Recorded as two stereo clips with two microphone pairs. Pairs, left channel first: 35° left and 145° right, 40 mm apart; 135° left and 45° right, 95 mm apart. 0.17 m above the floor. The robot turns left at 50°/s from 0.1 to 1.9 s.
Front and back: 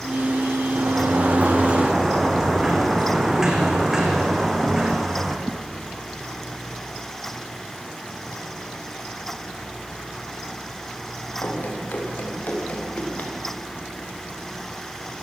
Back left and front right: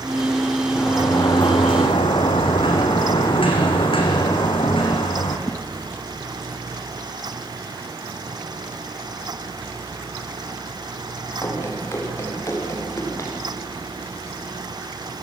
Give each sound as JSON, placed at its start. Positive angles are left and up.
{"t": 0.8, "sound": "a sliding door", "azimuth_deg": -165, "distance_m": 3.5}
{"t": 5.5, "sound": "a whoosh", "azimuth_deg": 170, "distance_m": 1.1}
{"t": 11.4, "sound": "running footsteps", "azimuth_deg": 70, "distance_m": 7.0}